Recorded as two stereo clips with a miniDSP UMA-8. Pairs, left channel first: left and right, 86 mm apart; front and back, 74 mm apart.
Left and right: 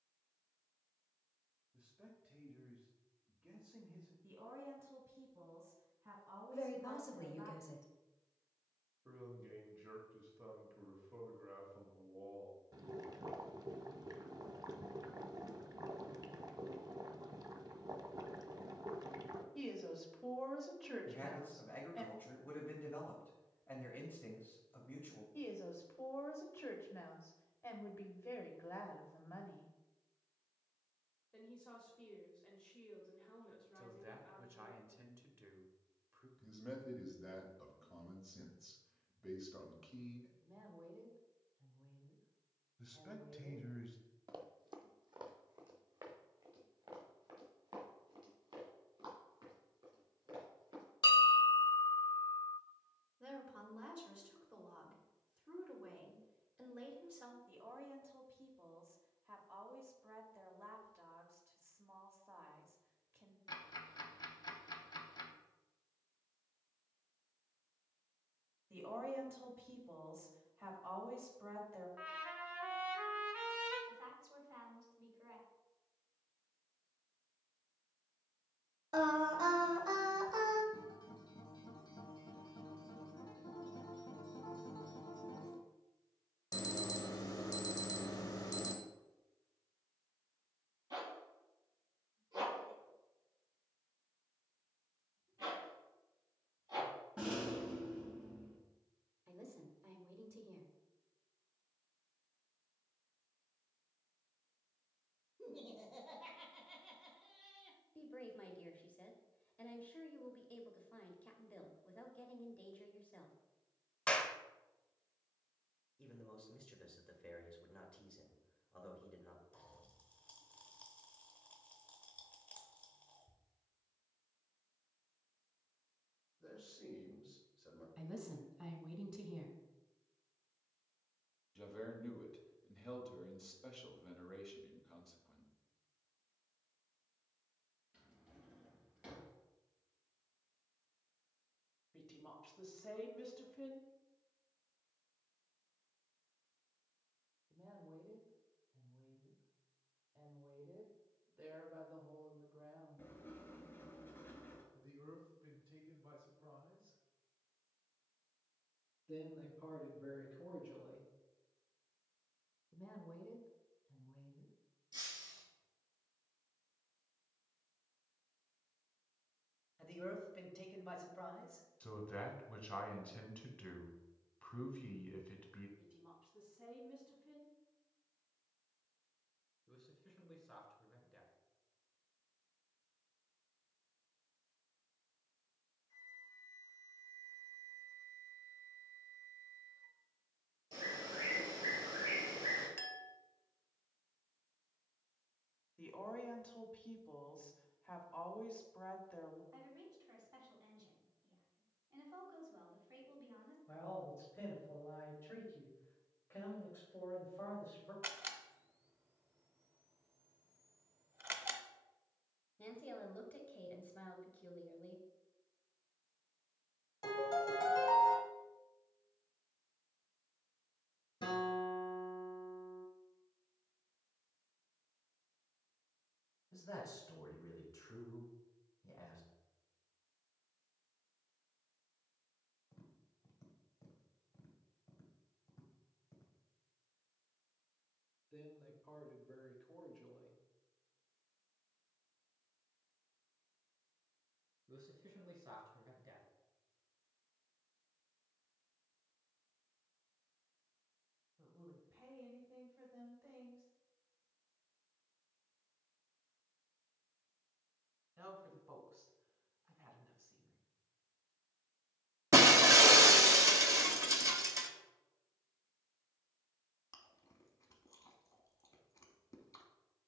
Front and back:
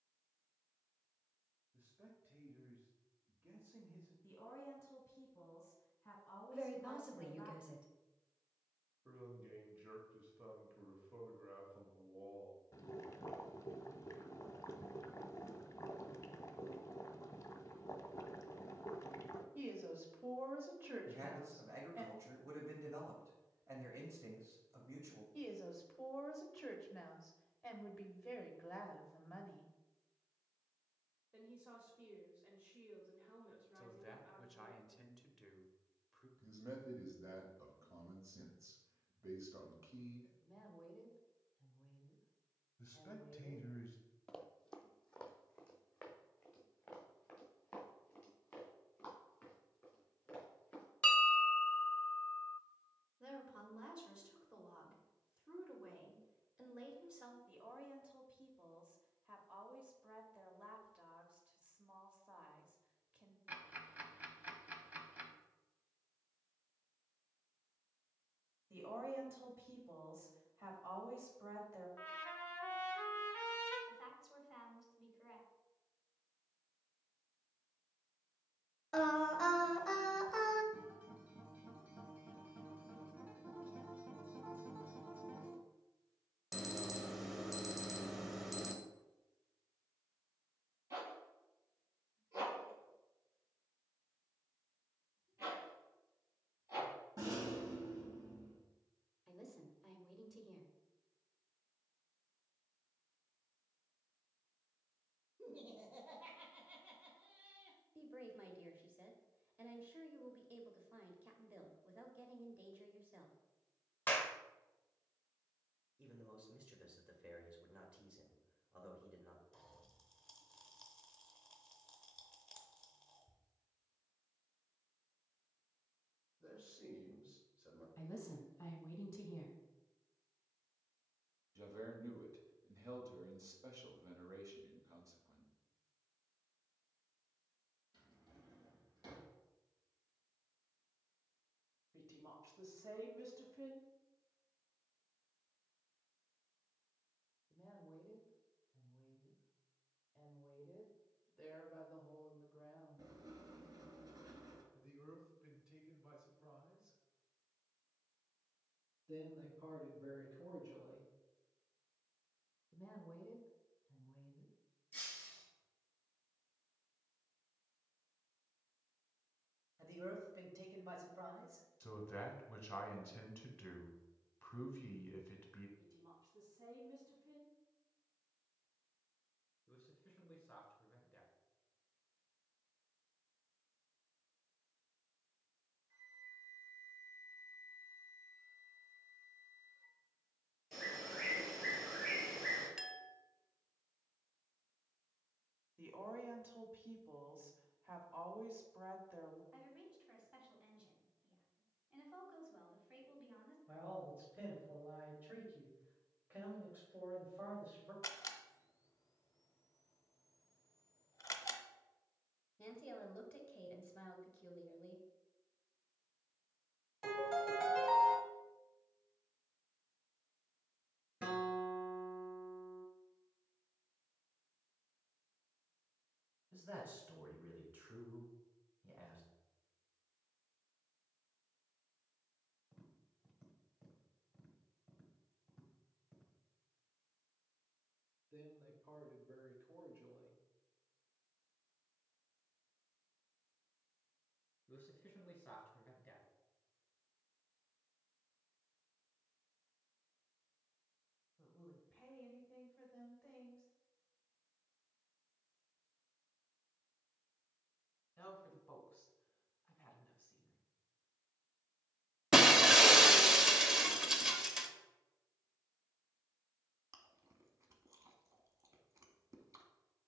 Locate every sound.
1.7 s a man speaking: 150° right, 1.0 m
4.2 s a woman speaking: 60° right, 1.5 m
6.5 s a woman speaking: 110° left, 1.5 m
9.1 s a man speaking: 130° right, 1.2 m
12.7 s boiling: 50° right, 0.5 m
19.6 s a woman speaking: straight behind, 1.1 m
21.1 s a man speaking: 150° left, 1.6 m
25.3 s a woman speaking: 85° left, 1.0 m
31.3 s a woman speaking: 155° left, 1.2 m
33.8 s a man speaking: 90° right, 0.9 m
36.4 s a man speaking: 175° right, 1.4 m
40.4 s a woman speaking: 95° right, 1.2 m
42.8 s a man speaking: 10° right, 0.9 m
44.3 s running footsteps: 80° right, 0.5 m; by 50.9 s 75° right, 4 m
51.0 s a bell: 75° left, 0.5 m
53.2 s a woman speaking: 130° right, 1.5 m
57.5 s a woman speaking: 120° right, 1.0 m
63.5 s ticking: 115° left, 0.6 m
68.7 s a woman speaking: 140° right, 1.5 m
72.0 s a trumpet: 40° right, 1.2 m
73.9 s a woman speaking: 95° right, 1.7 m
78.9 s singing: 80° right, 0.8 m
80.7 s a guitar: 115° left, 0.6 m
86.5 s an alarm: 95° left, 0.7 m
90.9 s a zipper: 130° right, 2 m
97.2 s a rattle: 165° right, 2.5 m
99.3 s a woman speaking: 90° right, 1.1 m
105.4 s laughter: 165° right, 1.1 m
108.0 s a woman speaking: 145° left, 1.0 m
114.1 s a clap: 30° left, 0.7 m
116.0 s a man speaking: 150° left, 1.2 m
119.5 s a pop: 60° left, 0.8 m
126.4 s a man speaking: 165° right, 1.5 m
128.0 s a woman speaking: 25° right, 1.0 m
131.6 s a man speaking: straight behind, 1.2 m
137.9 s a drawer: 165° right, 3 m
141.9 s a woman speaking: 175° left, 1.5 m
147.5 s a woman speaking: 70° right, 1.0 m
153.0 s writing: 155° left, 0.9 m
154.7 s a man speaking: 100° right, 2.5 m
159.1 s a man speaking: 160° right, 2.5 m
162.7 s a woman speaking: 40° left, 1.1 m
164.9 s breaking glass: 70° right, 3 m
169.8 s a man speaking: 170° left, 1.6 m
171.8 s a man speaking: 45° left, 1.1 m
175.8 s a woman speaking: 165° right, 2.5 m
179.7 s a man speaking: 10° left, 1.4 m
185.9 s a flute: 125° left, 1.2 m
190.7 s a bird: 90° right, 3 m
192.8 s a clink: 105° left, 0.5 m
195.8 s a woman speaking: 150° left, 0.9 m
199.5 s a woman speaking: 110° right, 2 m
203.7 s a man speaking: 130° left, 1.9 m
208.0 s a camera shutter: 30° right, 0.5 m
212.6 s a woman speaking: 50° left, 0.9 m
217.0 s a piano: 95° left, 1.5 m
221.2 s a guitar: 105° left, 1.8 m
226.5 s a man speaking: 120° left, 1.8 m
232.7 s tapping: 105° left, 1.7 m
238.3 s a man speaking: 175° left, 1.2 m
244.7 s a man speaking: 65° right, 2.5 m
251.4 s a woman speaking: 60° right, 1.2 m
258.2 s a woman speaking: 50° right, 1.3 m
262.3 s breaking glass: 100° right, 0.6 m
266.9 s chewing: 135° left, 0.8 m